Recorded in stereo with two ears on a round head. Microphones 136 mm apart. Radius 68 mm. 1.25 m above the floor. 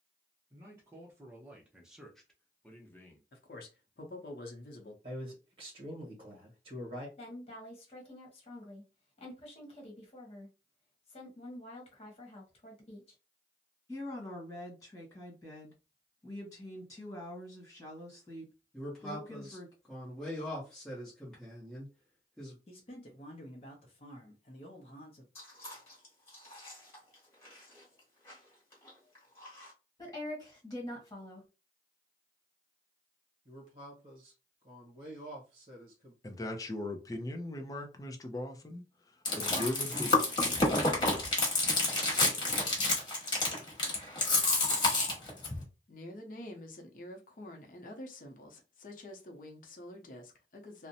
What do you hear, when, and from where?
0.5 s a man speaking: 20° right (ahead or behind), 0.9 m; by 3.2 s 15° left (ahead or behind), 0.9 m
3.3 s a man speaking: 70° left (ahead or behind), 0.7 m
5.0 s a man speaking: 35° right (ahead or behind), 1.2 m
7.2 s a woman speaking: 40° left (ahead or behind), 1.1 m
13.9 s a woman speaking: 20° left (ahead or behind), 1.6 m
18.7 s a man speaking: 5° left (ahead or behind), 0.9 m
22.7 s a man speaking: 40° left (ahead or behind), 0.7 m
25.4 s chewing: 20° left (ahead or behind), 1.4 m
30.0 s a woman speaking: 25° left (ahead or behind), 1.4 m
33.5 s a man speaking: 40° right (ahead or behind), 1.2 m
36.2 s a man speaking: 25° left (ahead or behind), 0.5 m
39.2 s chewing: 30° left (ahead or behind), 1.1 m
45.9 s a woman speaking: 60° left (ahead or behind), 0.7 m